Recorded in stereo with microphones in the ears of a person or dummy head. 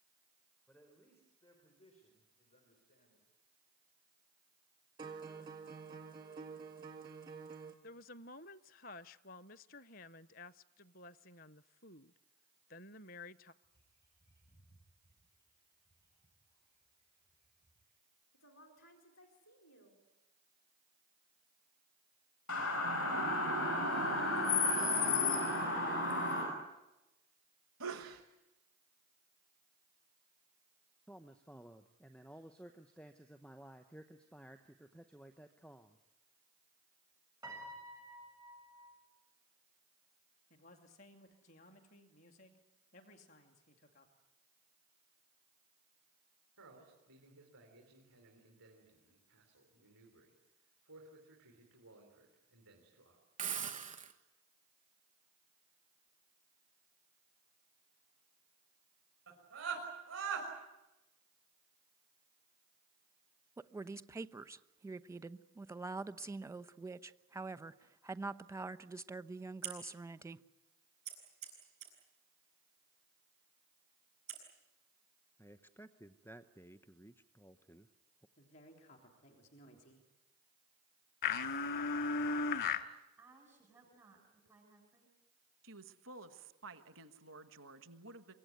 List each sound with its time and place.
0.7 s a man speaking: 5° left (ahead or behind), 4.5 m; by 3.3 s 55° left (ahead or behind), 4.5 m
5.0 s a guitar: 25° right (ahead or behind), 1.7 m
7.8 s a woman speaking: 50° left (ahead or behind), 0.6 m
13.6 s a bird: 25° left (ahead or behind), 5 m
18.3 s a woman speaking: 70° left (ahead or behind), 3.5 m
22.5 s a siren: 90° left, 6.5 m; by 26.4 s 60° left (ahead or behind), 9 m
27.8 s a sneeze: 75° right (ahead or behind), 1.1 m
31.1 s a man speaking: 5° left (ahead or behind), 0.8 m
37.4 s a piano: 15° right (ahead or behind), 8.5 m
40.5 s a man speaking: 50° left (ahead or behind), 2.5 m
46.6 s a man speaking: 75° right (ahead or behind), 4 m
53.4 s a hiss: 30° right (ahead or behind), 1.7 m
59.3 s a scream: 65° right (ahead or behind), 6.5 m
63.6 s a woman speaking: 10° right (ahead or behind), 0.9 m
69.6 s scissors: 85° right, 7.5 m
75.4 s a man speaking: 10° left (ahead or behind), 0.9 m
78.4 s a woman speaking: 45° left (ahead or behind), 3.5 m
81.2 s a blender: 55° left (ahead or behind), 1.0 m
83.2 s a woman speaking: 10° right (ahead or behind), 9 m
85.6 s a woman speaking: 65° right (ahead or behind), 1.4 m